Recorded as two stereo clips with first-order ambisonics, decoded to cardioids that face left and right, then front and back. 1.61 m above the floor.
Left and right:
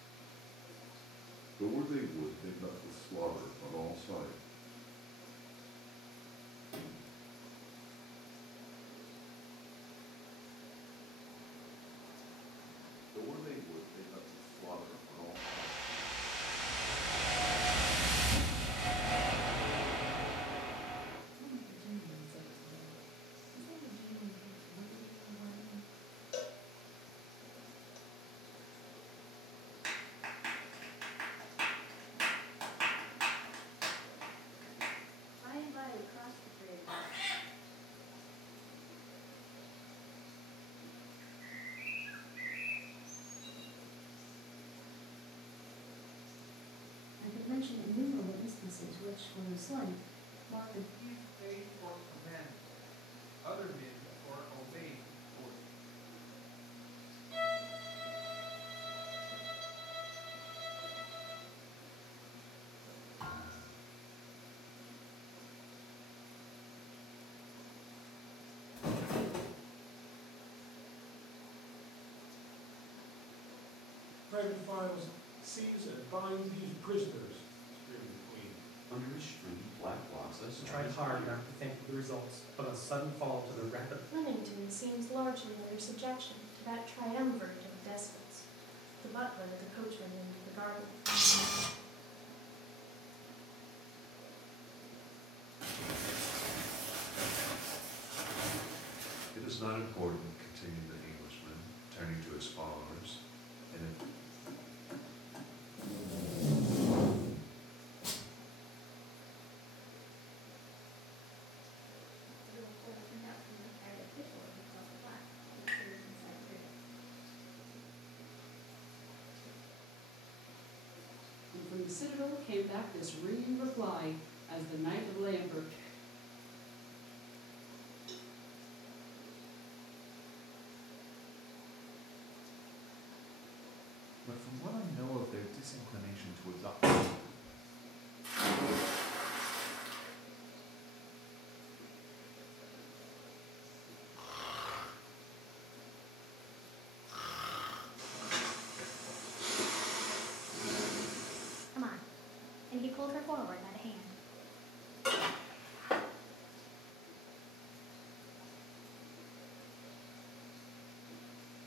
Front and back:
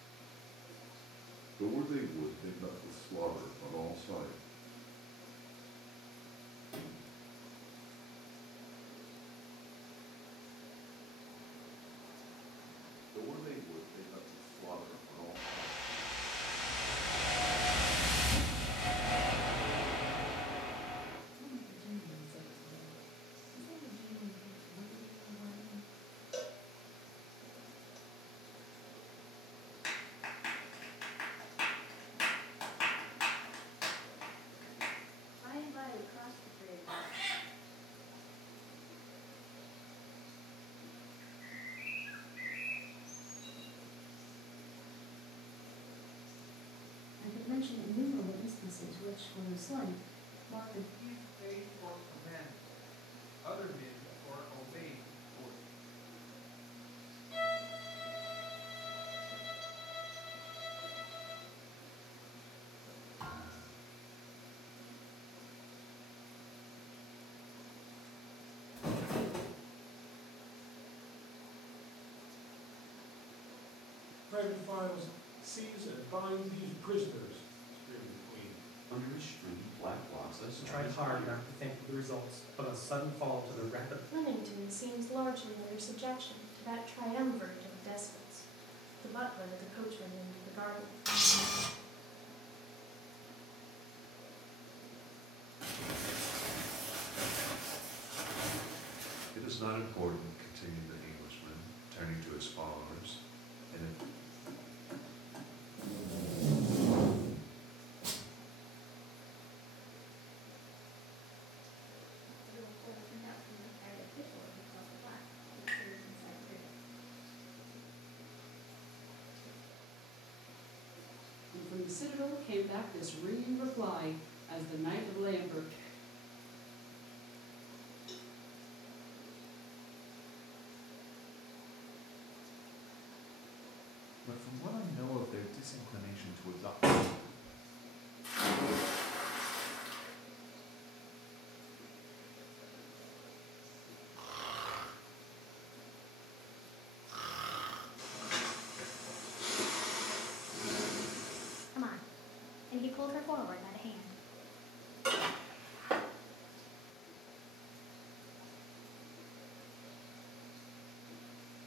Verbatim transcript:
Go where they would, they met with slaughter on all sides. Go where they would, they met with slaughter on all sides. Across the bridge. I could mention innumerable instances which, when the sun marked the faith or command, other men or obeyed for it. Private Files, seize and bind these prisoners, screamed the Queen. Under restraint, Black Box has tried hard not to think of the results of a sudden fall to the rapid. Flemington seems largely under subjection to that triumvirate of despots, the butler, the coachman, and the gardener. It is not important, continued the Englishman, turning to his followers, and if And from the citadel came back this ringing reply as the Knight of Lambert. But from what I know of their disinclination to adopt and he pulled her forward by the hand.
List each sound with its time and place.
1.6 s a man speaking: 155° right, 1.4 m
6.7 s a sliding door: 110° right, 1.6 m
13.1 s a man speaking: 165° left, 1.7 m
15.3 s a whoosh: 50° right, 1.9 m
21.4 s a woman speaking: 75° right, 0.7 m
26.3 s a cowbell: 90° left, 0.8 m
29.8 s a clap: 40° right, 1.4 m
35.4 s a woman speaking: 60° right, 1.0 m
36.9 s a cat meowing: 125° left, 1.2 m
41.2 s a bird: 50° right, 1.1 m
47.2 s a woman speaking: 115° right, 2 m
51.0 s a man speaking: 55° right, 1.3 m
57.3 s a violin: 125° right, 1.7 m
63.2 s a thud: 145° right, 2.0 m
68.8 s crumpling: 65° left, 1.5 m
74.3 s a man speaking: 130° right, 1.3 m
78.9 s a man speaking: 165° right, 2.0 m
80.6 s a man speaking: 130° right, 1.7 m
84.1 s a woman speaking: 125° right, 1.0 m
91.0 s a camera shutter: 75° right, 0.9 m
95.6 s crumpling: 120° right, 0.8 m
99.3 s a man speaking: 175° right, 1.0 m
104.0 s keys jangling: 165° left, 0.6 m
105.8 s tape being pulled: 155° left, 1.0 m
112.5 s a woman speaking: 145° right, 1.5 m
115.7 s tapping: 55° right, 1.8 m
121.5 s a woman speaking: 145° right, 1.7 m
125.7 s whispering: 160° right, 1.6 m
128.1 s a cowbell: 70° right, 0.6 m
134.3 s a man speaking: 15° right, 0.6 m
136.8 s a door slam: 125° right, 1.3 m
138.2 s a splash: 45° right, 1.1 m
144.2 s snoring: 165° left, 0.6 m
148.0 s breathing: 45° right, 1.6 m
151.8 s a woman speaking: 25° right, 0.6 m
155.1 s dishes clattering: straight behind, 1.7 m